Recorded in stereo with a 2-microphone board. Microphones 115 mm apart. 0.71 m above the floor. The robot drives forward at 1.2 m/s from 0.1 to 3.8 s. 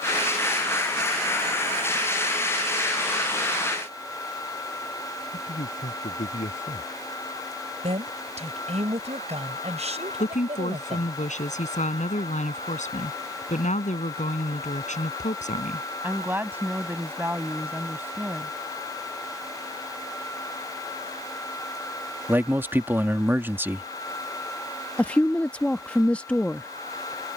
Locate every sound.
5.3 s a man speaking: 85° left
7.8 s a woman speaking: 65° right (ahead or behind)
10.2 s a woman speaking: 85° left
16.0 s a woman speaking: 20° right (ahead or behind)
22.3 s a man speaking: 20° right (ahead or behind)
25.0 s a woman speaking: 10° left (ahead or behind)